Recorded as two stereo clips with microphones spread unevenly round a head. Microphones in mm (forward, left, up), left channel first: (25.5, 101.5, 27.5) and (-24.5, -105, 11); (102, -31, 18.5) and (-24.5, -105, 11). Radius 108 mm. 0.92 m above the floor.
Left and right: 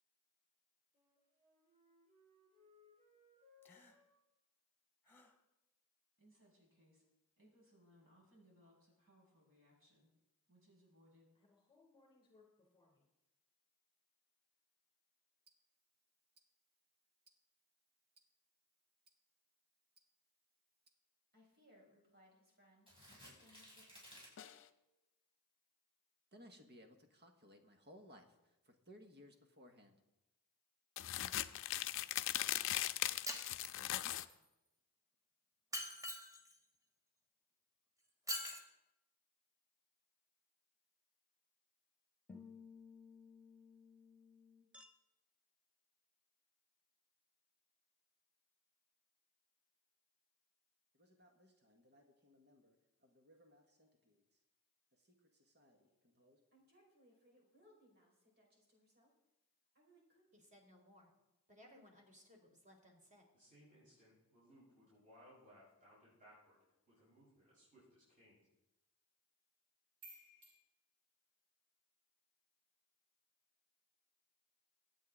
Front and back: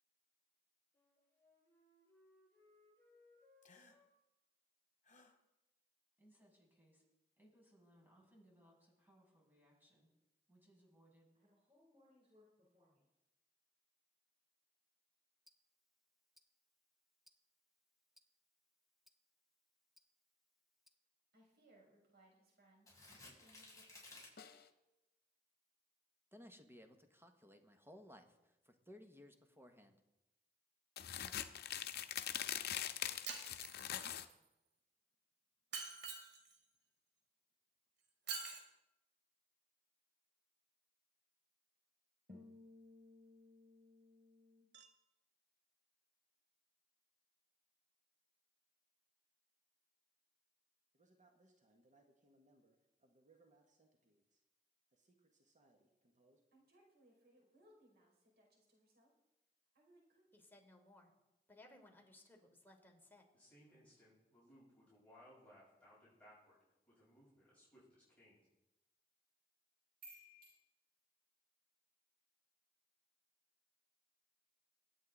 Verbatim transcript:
In such a case, Apis alone often develops a powerful reaction, which is avoided. I have a whole morning's work before me. I fear, replied his friend. Then I should be able to calculate my whole life for thirty years beforehand. It was about this time that I became a member of the Rivermouth Centipedes, a secret society composed... I'm dreadfully afraid it will be mouse, said Duchess to herself. I really couldn't... He said no more, but everyone understood what was left unsaid. The same instant, Leloup, with a wild laugh, bounded backward, with a movement as swift as Cain.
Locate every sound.
0.9 s a flute: 45° right, 8 m
3.6 s a gasp: 5° right, 1.6 m
6.2 s a woman speaking: 70° right, 6 m
11.3 s a woman speaking: 145° left, 3 m
15.5 s ticking: 60° right, 1.2 m
21.3 s a woman speaking: 150° right, 5 m
22.9 s a crack: 40° right, 6 m
24.4 s a snare drum: 45° left, 0.8 m
26.3 s a man speaking: 80° right, 1.4 m
31.0 s a crack: 50° left, 0.5 m
33.3 s breaking glass: straight behind, 1.6 m
42.3 s a guitar: 155° left, 3 m
44.7 s a clink: 170° left, 0.7 m
50.9 s a man speaking: 130° right, 1.6 m
56.5 s a woman speaking: 150° right, 4.5 m
60.3 s a woman speaking: 45° right, 3 m
63.3 s a man speaking: 50° right, 7 m
70.0 s a chime: 135° right, 6.5 m